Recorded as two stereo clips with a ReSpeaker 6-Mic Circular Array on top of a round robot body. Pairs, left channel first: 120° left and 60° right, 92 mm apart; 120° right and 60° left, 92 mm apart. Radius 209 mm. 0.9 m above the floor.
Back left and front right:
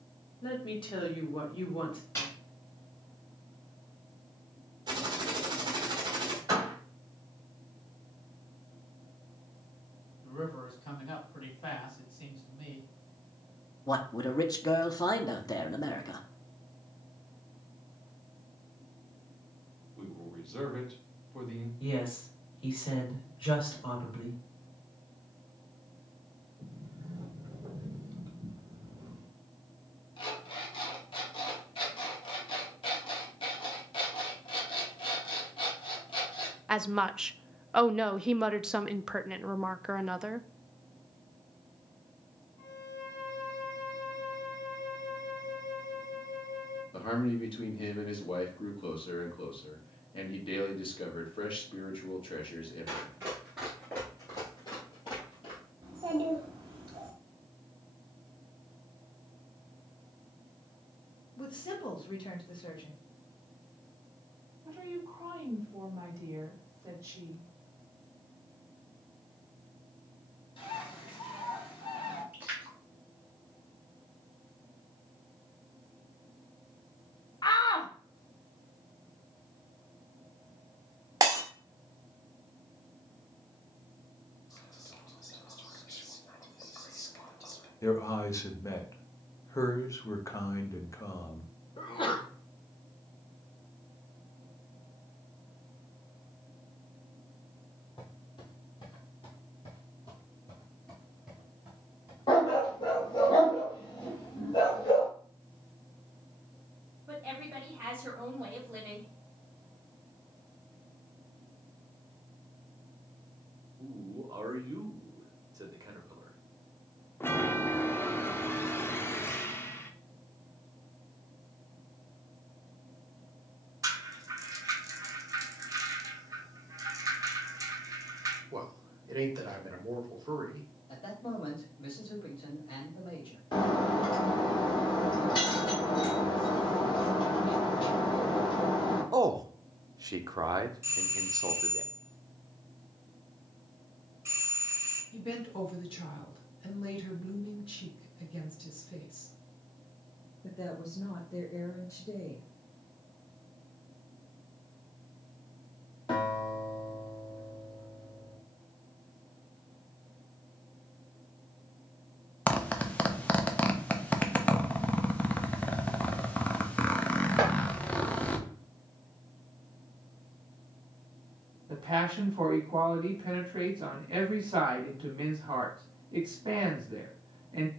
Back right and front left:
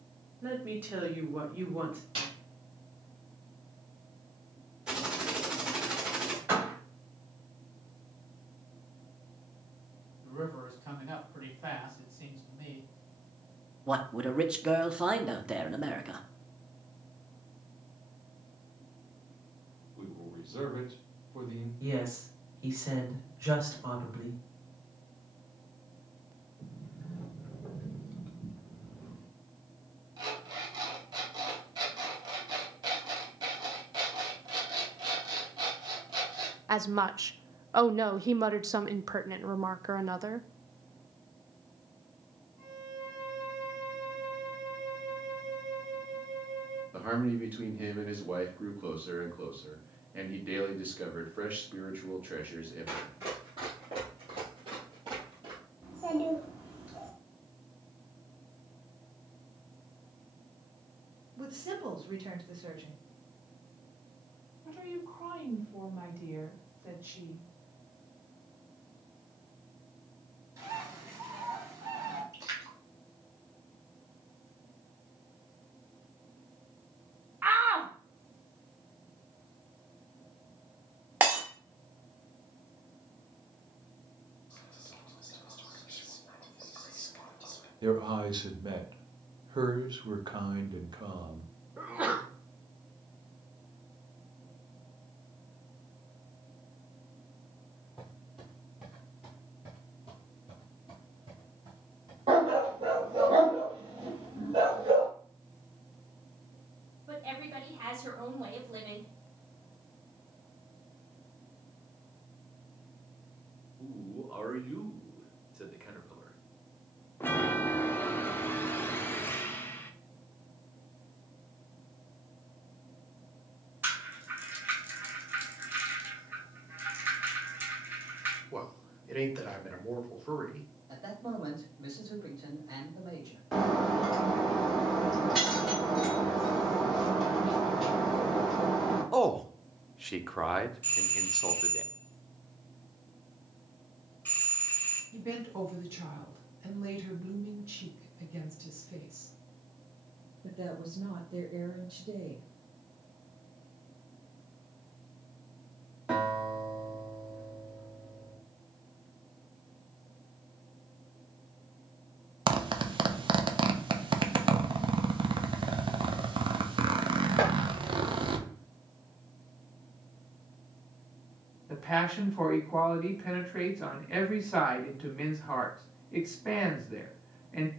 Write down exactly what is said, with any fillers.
Let me tell you what you once. The river is coming up pretty fast, it seems to me. What would a rich girl find out there in America? We will reserve it for the... Yes, he said, just audibly. As much. Oh no, he muttered some impertinent remark or another. The harmony between him and his wife grew closer and closer, and he daily discovered fresh spiritual treasures in her. I do. With simples, returned the surgeon. What are you crying for, my dear? Said she. Ah! Their eyes had met. Hers were kind and calm. But everybody has her own way of living. Who are you? Said the caterpillar. Well, it ain't that I'm in a mortal hurry. At that moment, Missus Hoopington and the Major. Oh, she cried and insulted it. He bent over the child and laid her blooming cheek against his face. But that was not their errand today. The passion for equality penetrates on every side into men's hearts, expands there, and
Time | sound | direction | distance
0.4 | a woman speaking | 125° left | 2 m
2.1 | a snare drum | 60° left | 0.8 m
4.9 | typing on a keyboard | 20° right | 1.2 m
6.5 | a door slam | 10° right | 1.7 m
10.2 | a man speaking | 115° left | 2.5 m
13.9 | a man speaking | 135° left | 1.0 m
20.0 | a man speaking | 35° left | 2 m
21.8 | a woman speaking | 115° left | 2.5 m
26.6 | a sliding door | 10° right | 1.7 m
30.2 | an alarm clock | 100° left | 1.3 m
36.7 | a woman speaking | 20° left | 0.5 m
42.6 | a violin | 140° left | 0.8 m
46.9 | a man speaking | 130° left | 1.5 m
52.9 | running footsteps | 10° right | 1.3 m
55.8 | a child speaking | 10° right | 1.3 m
61.4 | a woman speaking | 95° left | 1.2 m
64.7 | a woman speaking | 5° right | 1.8 m
70.6 | a bird | 110° left | 2.5 m
72.3 | a splash | 10° left | 1.3 m
77.4 | a shout | 120° left | 0.7 m
81.2 | breaking glass | 10° right | 1.3 m
84.5 | whispering | 165° left | 1.6 m
87.8 | a man speaking | 70° left | 1.0 m
91.8 | a sneeze | 135° left | 1.2 m
98.0 | footsteps | 150° left | 1.8 m
102.3 | a dog barking | 85° left | 1.5 m
107.1 | a woman speaking | 5° left | 1.9 m
113.8 | a man speaking | 20° right | 1.7 m
117.2 | a chime | straight behind | 0.7 m
123.8 | a rattle | 10° right | 0.7 m
128.5 | a man speaking | 20° right | 1.6 m
130.9 | a man speaking | 105° left | 2 m
133.5 | breaking glass | 150° left | 1.5 m
139.1 | a man speaking | 30° right | 0.8 m
140.8 | a doorbell | 70° right | 1.1 m
145.1 | a woman speaking | 115° left | 2.5 m
150.4 | a woman speaking | 70° left | 1.1 m
156.1 | a guitar | 135° left | 1.6 m
162.5 | a zipper | 45° left | 0.7 m
167.4 | chopping | 25° left | 0.7 m
171.7 | a man speaking | 30° right | 1.8 m